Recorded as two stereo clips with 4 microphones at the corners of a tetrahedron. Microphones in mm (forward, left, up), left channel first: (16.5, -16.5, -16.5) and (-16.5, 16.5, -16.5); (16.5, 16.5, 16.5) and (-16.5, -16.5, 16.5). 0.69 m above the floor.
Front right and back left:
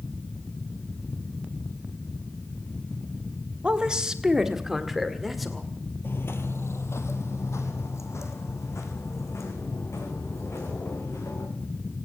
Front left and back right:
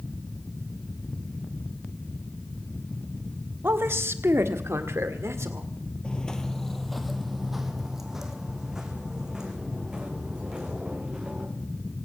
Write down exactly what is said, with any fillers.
Well, the spirit of contrary, that's all.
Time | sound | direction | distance
3.6 | a woman speaking | 160° right | 1.2 m
6.0 | footsteps | 20° right | 1.0 m